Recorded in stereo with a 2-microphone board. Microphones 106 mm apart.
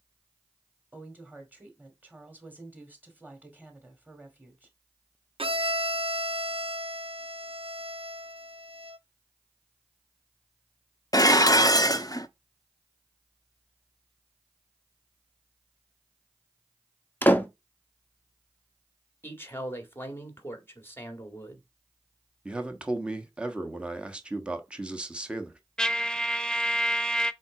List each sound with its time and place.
0.9 s a woman speaking: 15° right (ahead or behind), 2.5 m
5.4 s a violin: 55° right (ahead or behind), 0.6 m
11.1 s dishes clattering: 35° left (ahead or behind), 0.5 m
17.2 s a door slam: 20° left (ahead or behind), 0.8 m
19.2 s a man speaking: 20° left (ahead or behind), 1.9 m
22.4 s a man speaking: 10° right (ahead or behind), 1.0 m
25.8 s a trumpet: 5° left (ahead or behind), 0.5 m